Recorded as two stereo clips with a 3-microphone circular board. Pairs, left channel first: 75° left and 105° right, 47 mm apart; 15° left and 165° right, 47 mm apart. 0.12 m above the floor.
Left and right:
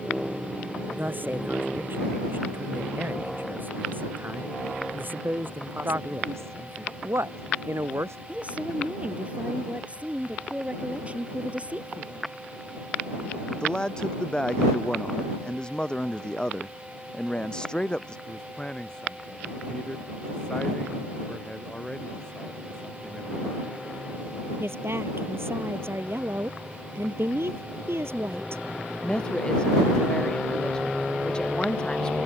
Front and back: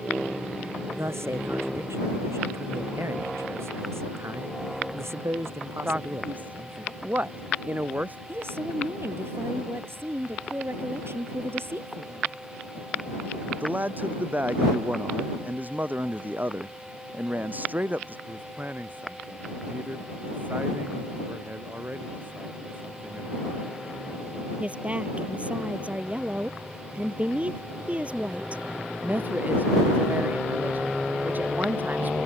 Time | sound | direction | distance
1.0 | a man speaking | 150° right | ?
5.8 | a man speaking | 115° right | ?
8.3 | a woman speaking | 160° right | ?
13.5 | a man speaking | 145° left | ?
18.3 | a man speaking | 145° left | ?
24.6 | a woman speaking | 110° right | ?
29.0 | a woman speaking | 145° left | ?